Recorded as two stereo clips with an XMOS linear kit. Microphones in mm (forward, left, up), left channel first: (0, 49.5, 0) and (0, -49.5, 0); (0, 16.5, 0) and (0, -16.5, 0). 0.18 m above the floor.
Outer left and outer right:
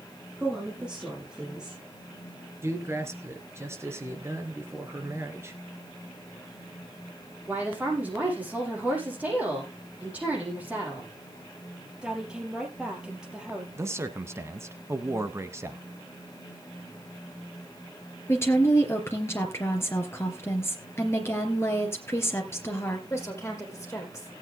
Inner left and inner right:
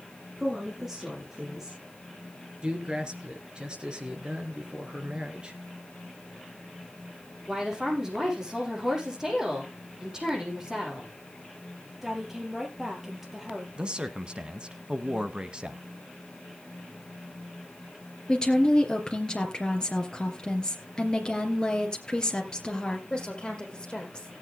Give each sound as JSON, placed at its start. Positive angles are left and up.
{"t": 0.4, "sound": "a woman speaking", "side_deg": -10, "distance_m": 7.5}
{"t": 2.6, "sound": "a man speaking", "side_deg": -25, "distance_m": 3.0}
{"t": 7.5, "sound": "a woman speaking", "side_deg": -15, "distance_m": 8.0}
{"t": 12.0, "sound": "a woman speaking", "side_deg": -5, "distance_m": 4.5}
{"t": 13.8, "sound": "a man speaking", "side_deg": -30, "distance_m": 1.1}
{"t": 18.3, "sound": "a woman speaking", "side_deg": 25, "distance_m": 3.0}
{"t": 23.1, "sound": "a woman speaking", "side_deg": 25, "distance_m": 6.0}